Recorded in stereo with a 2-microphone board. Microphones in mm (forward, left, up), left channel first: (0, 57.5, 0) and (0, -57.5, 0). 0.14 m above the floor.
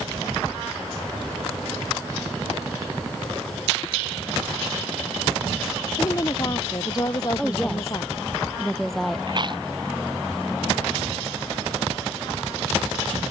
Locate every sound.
6.0 s a woman speaking: 35° left (ahead or behind)
7.4 s a woman speaking: centre (ahead or behind)
9.3 s chewing: 45° right (ahead or behind)